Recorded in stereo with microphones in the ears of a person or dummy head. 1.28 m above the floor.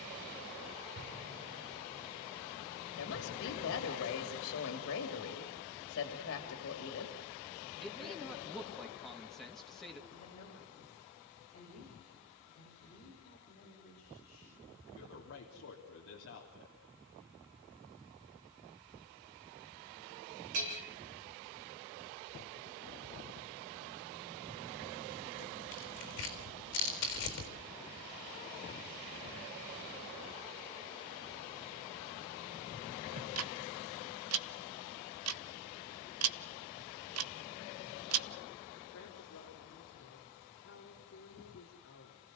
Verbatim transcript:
There must be better ways of showing bravery, said the practical Edith. It may not look like common sense to say that we're the right sort for this outfit. California is ours.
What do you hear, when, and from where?
0.9 s an explosion: 45° right (ahead or behind), 7 m
3.0 s a woman speaking: 75° left (ahead or behind), 2.5 m
7.8 s a man speaking: centre (ahead or behind), 2.5 m
10.1 s a woman speaking: 40° left (ahead or behind), 5.5 m
14.9 s a man speaking: 60° left (ahead or behind), 3 m
20.5 s a bell: 60° right (ahead or behind), 5 m
25.7 s tearing paper: 70° left (ahead or behind), 4.5 m
33.1 s ticking: 75° right (ahead or behind), 1.0 m
38.9 s a woman speaking: 60° left (ahead or behind), 3.5 m